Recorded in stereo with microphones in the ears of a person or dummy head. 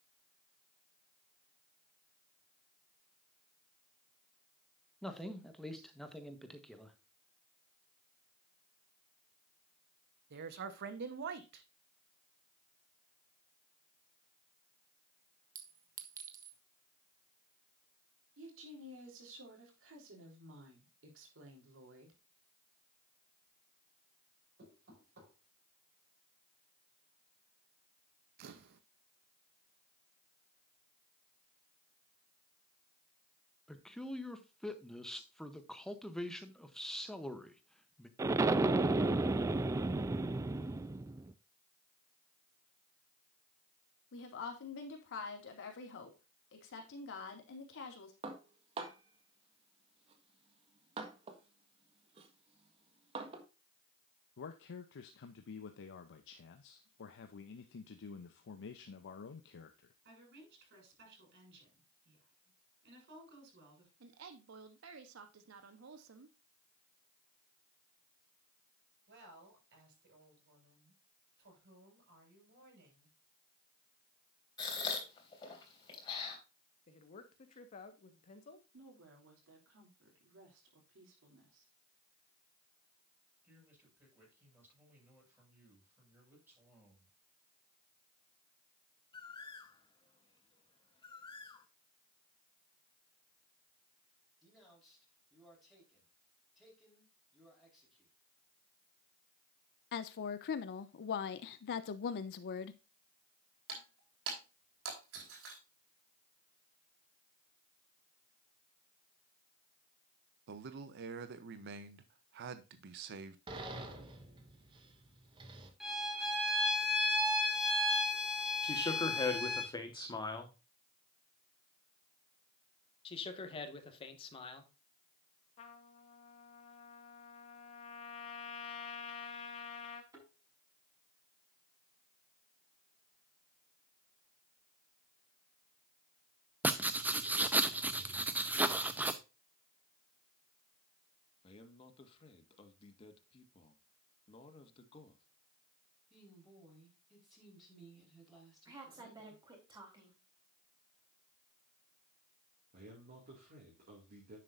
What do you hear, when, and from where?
5.0 s a man speaking: 5° left (ahead or behind), 1.3 m
10.3 s a man speaking: 60° right (ahead or behind), 1.1 m
15.6 s a clink: 20° right (ahead or behind), 1.0 m
18.4 s a woman speaking: 80° right, 3.5 m
24.6 s knocking: 60° right (ahead or behind), 5.5 m
28.4 s a camera shutter: 60° right (ahead or behind), 0.8 m
33.7 s a man speaking: 5° left (ahead or behind), 1.0 m
38.2 s an explosion: 20° right (ahead or behind), 0.5 m
44.1 s a woman speaking: 70° left (ahead or behind), 2.5 m
48.2 s dishes clattering: 35° right (ahead or behind), 1.4 m
54.4 s a man speaking: 70° left (ahead or behind), 0.8 m
60.0 s a woman speaking: 65° right (ahead or behind), 7 m
64.0 s a woman speaking: 75° right (ahead or behind), 1.1 m
69.1 s a woman speaking: 65° right (ahead or behind), 7 m
74.6 s a gasp: 25° left (ahead or behind), 3.5 m
76.9 s a woman speaking: 45° left (ahead or behind), 1.6 m
78.7 s a woman speaking: 75° right (ahead or behind), 3 m
83.4 s a man speaking: 15° right (ahead or behind), 6.5 m
89.1 s a bird: 30° left (ahead or behind), 0.9 m
94.4 s a man speaking: centre (ahead or behind), 5 m
99.9 s a woman speaking: 55° left (ahead or behind), 0.8 m
103.7 s breaking glass: 75° right (ahead or behind), 4 m
110.5 s a man speaking: 55° right (ahead or behind), 0.8 m
113.5 s a sliding door: 30° right (ahead or behind), 2 m
115.8 s a violin: centre (ahead or behind), 2 m
118.6 s a man speaking: 25° left (ahead or behind), 1.6 m
123.0 s a man speaking: 30° left (ahead or behind), 1.9 m
125.6 s a trumpet: 45° left (ahead or behind), 1.2 m
130.1 s a thud: 20° right (ahead or behind), 6 m
136.6 s writing: 5° right (ahead or behind), 0.5 m
141.4 s a man speaking: 30° left (ahead or behind), 1.7 m
146.1 s a woman speaking: centre (ahead or behind), 5 m
148.7 s a woman speaking: 20° right (ahead or behind), 4 m
152.7 s a man speaking: 45° right (ahead or behind), 2.5 m